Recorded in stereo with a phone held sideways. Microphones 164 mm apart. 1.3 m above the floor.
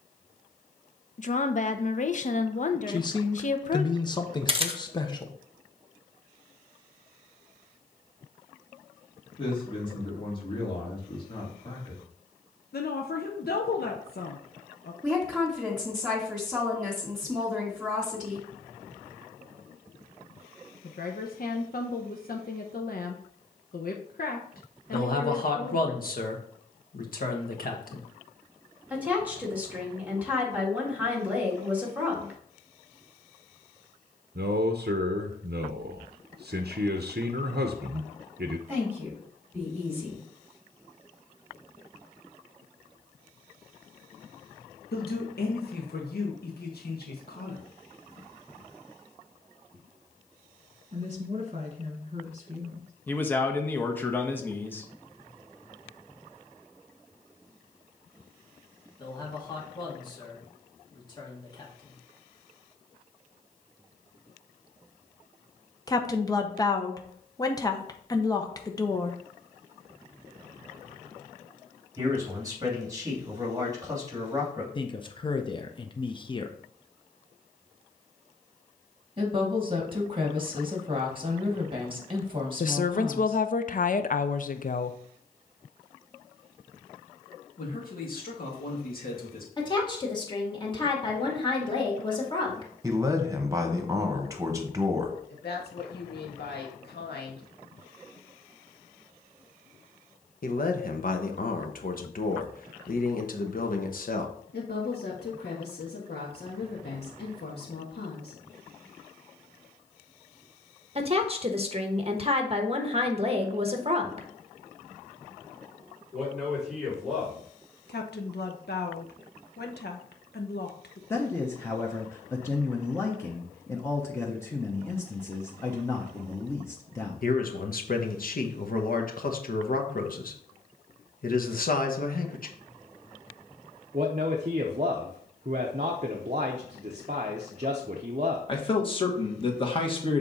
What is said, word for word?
Drawn by admiration and wonder, she seemed she to mean something so special. This, Vincent at once realized, was not practical. Then offer him double that sum. We had confidence in Cypher's sullenness and smoldering ferocity. The driver's hand fumbled with something at the lamp. The whip cracked. I'll have a hot run, sir, returned the captain. Attached to the string and tied by one hind leg was a frog. No, sir, no. Since she has seen her husband, it is... Thank you. Be easy. He'll do anything for you if you change his collar. And this mortified him and hurt his feelings. He was out in the orchard on his knees. They'll have a hot run, sir, returned the captain. Captain Blood bowed, went out, and locked the door. Here is one spreading its sheet over a large cluster of rock growth. Think of her there and me here. It bubbles up through crevices of rocks on riverbanks and forms small The servants ponds. Will have retired hours ago. When Hercules struck off one of these heads with his... Attached to the string and tied by one hind leg was a frog. He led him by the arm towards a door. If that's what you mean by kind. He led him by the arm towards a door, leading into the building itself. It bubbles up through crevices of rocks on riverbanks and forms small ponds. Attached to the string and tied by one hind leg was a frog. What knoweth he of love? Captain Blood bowed, went out, and locked the door. That it is, however, a genuine liking, in altogether too many instances, I do not in the least doubt. Here is one spreading its sheet over a large cluster of rock roses. It is the size of a handkerchief. What knoweth he of love, who hath not been obliged to despise just what he loved? I felt certain that the high spirit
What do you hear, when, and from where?
1.2 s a woman speaking: 50° left (ahead or behind), 0.7 m
2.9 s a man speaking: 25° left (ahead or behind), 0.9 m
4.5 s a camera shutter: 35° right (ahead or behind), 0.8 m
9.4 s a man speaking: 30° left (ahead or behind), 2.5 m
12.7 s a woman speaking: 70° left (ahead or behind), 0.7 m
15.0 s a woman speaking: 5° right (ahead or behind), 1.7 m
20.8 s a woman speaking: 65° left (ahead or behind), 0.7 m
24.9 s a man speaking: 60° left (ahead or behind), 1.4 m
28.9 s a woman speaking: 10° right (ahead or behind), 2 m
34.4 s a man speaking: 80° right, 0.6 m
38.7 s a woman speaking: 10° right (ahead or behind), 4 m
44.9 s a man speaking: 75° left (ahead or behind), 1.5 m
50.9 s a woman speaking: 40° right (ahead or behind), 1.6 m
53.1 s a man speaking: 10° left (ahead or behind), 1.0 m
59.0 s a man speaking: 25° left (ahead or behind), 2.5 m
65.9 s a woman speaking: 25° left (ahead or behind), 0.9 m
72.0 s a man speaking: 20° right (ahead or behind), 2.5 m
74.8 s a man speaking: 30° left (ahead or behind), 0.7 m
79.2 s a woman speaking: 30° right (ahead or behind), 1.6 m
82.6 s a woman speaking: 55° left (ahead or behind), 0.6 m
87.6 s a man speaking: 60° left (ahead or behind), 2 m
89.6 s a woman speaking: 30° left (ahead or behind), 1.8 m
92.8 s a man speaking: 20° right (ahead or behind), 1.2 m
95.3 s a woman speaking: 80° left, 1.7 m
100.4 s a man speaking: 60° left (ahead or behind), 1.0 m
104.5 s a woman speaking: 85° left, 1.6 m
111.0 s a woman speaking: 40° right (ahead or behind), 1.0 m
116.1 s a man speaking: centre (ahead or behind), 4 m
117.9 s a woman speaking: 85° left, 1.0 m
121.1 s a man speaking: 15° left (ahead or behind), 0.9 m
127.2 s a man speaking: 60° left (ahead or behind), 1.0 m
133.9 s a man speaking: 45° right (ahead or behind), 0.7 m
138.5 s a man speaking: 30° left (ahead or behind), 1.4 m